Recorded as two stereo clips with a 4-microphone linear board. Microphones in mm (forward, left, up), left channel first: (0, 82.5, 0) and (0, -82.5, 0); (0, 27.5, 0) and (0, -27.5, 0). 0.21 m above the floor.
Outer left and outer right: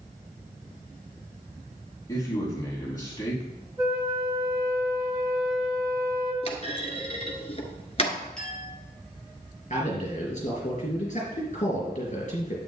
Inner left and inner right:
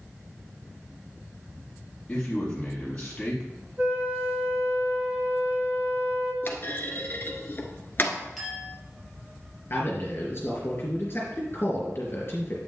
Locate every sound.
2.1 s a man speaking: 20° left (ahead or behind), 4 m
3.8 s a flute: 25° right (ahead or behind), 1.9 m
6.4 s a clunk: 40° left (ahead or behind), 1.2 m
8.4 s a clink: 5° left (ahead or behind), 3.5 m
9.7 s a man speaking: 45° left (ahead or behind), 3 m